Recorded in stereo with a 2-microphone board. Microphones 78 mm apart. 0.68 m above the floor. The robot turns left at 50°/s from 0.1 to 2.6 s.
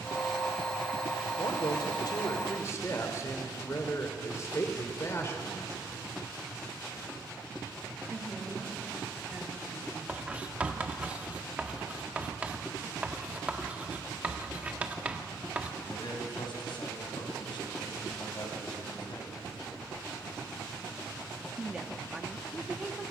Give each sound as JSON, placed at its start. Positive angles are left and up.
{"t": 1.4, "sound": "a man speaking", "azimuth_deg": 105, "distance_m": 2.0}
{"t": 8.1, "sound": "a woman speaking", "side_deg": -20, "distance_m": 8.5}
{"t": 10.1, "sound": "writing", "side_deg": -15, "distance_m": 1.5}
{"t": 15.8, "sound": "a man speaking", "side_deg": 80, "distance_m": 5.0}
{"t": 21.6, "sound": "a woman speaking", "side_deg": -5, "distance_m": 1.2}